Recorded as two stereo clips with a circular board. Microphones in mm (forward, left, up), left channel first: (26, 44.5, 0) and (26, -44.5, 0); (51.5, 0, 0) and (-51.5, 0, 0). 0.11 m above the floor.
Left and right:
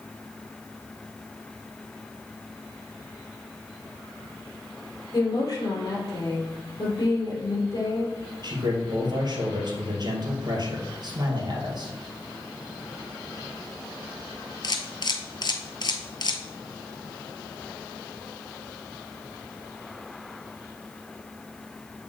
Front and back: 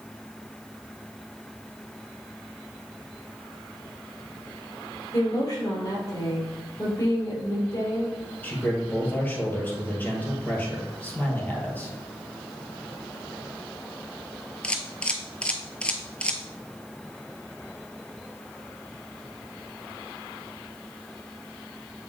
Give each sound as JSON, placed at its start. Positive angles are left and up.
{"t": 5.1, "sound": "a woman speaking", "azimuth_deg": 50, "distance_m": 3.0}
{"t": 8.4, "sound": "a man speaking", "azimuth_deg": -70, "distance_m": 2.0}
{"t": 14.6, "sound": "a camera shutter", "azimuth_deg": 75, "distance_m": 0.9}